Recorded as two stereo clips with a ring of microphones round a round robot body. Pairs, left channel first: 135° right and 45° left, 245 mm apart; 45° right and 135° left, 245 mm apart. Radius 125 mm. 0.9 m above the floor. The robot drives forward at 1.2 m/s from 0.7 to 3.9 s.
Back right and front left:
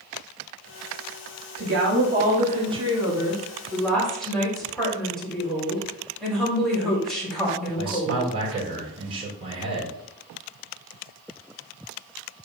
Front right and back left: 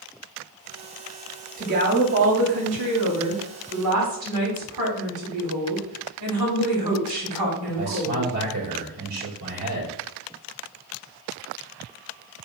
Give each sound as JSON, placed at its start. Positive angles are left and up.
{"t": 1.6, "sound": "a woman speaking", "azimuth_deg": 80, "distance_m": 2.5}
{"t": 7.8, "sound": "a man speaking", "azimuth_deg": 115, "distance_m": 3.5}